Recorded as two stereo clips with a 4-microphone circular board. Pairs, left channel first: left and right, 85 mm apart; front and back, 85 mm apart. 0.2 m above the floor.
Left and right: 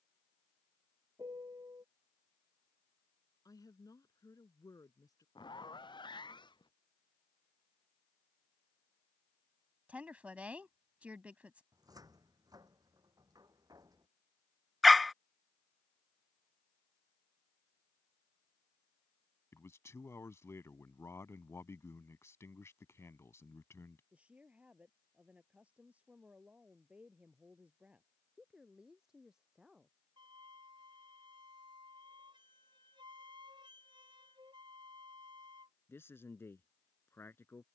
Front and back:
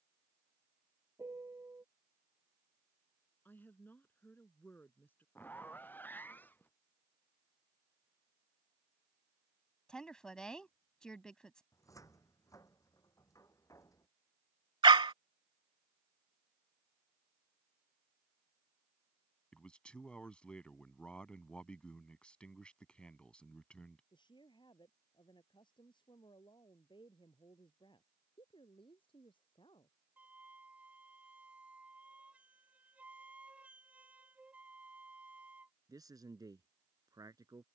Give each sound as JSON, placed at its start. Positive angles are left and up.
{"t": 1.2, "sound": "a piano", "azimuth_deg": -130}
{"t": 3.5, "sound": "a woman speaking", "azimuth_deg": 65}
{"t": 5.3, "sound": "a zipper", "azimuth_deg": 70}
{"t": 9.9, "sound": "a woman speaking", "azimuth_deg": -60}
{"t": 11.7, "sound": "a cupboard door", "azimuth_deg": -50}
{"t": 14.8, "sound": "a dog barking", "azimuth_deg": 180}
{"t": 19.5, "sound": "a man speaking", "azimuth_deg": 70}
{"t": 24.1, "sound": "a woman speaking", "azimuth_deg": -15}
{"t": 28.4, "sound": "a woman speaking", "azimuth_deg": -5}
{"t": 30.2, "sound": "a flute", "azimuth_deg": -105}
{"t": 35.9, "sound": "a man speaking", "azimuth_deg": 145}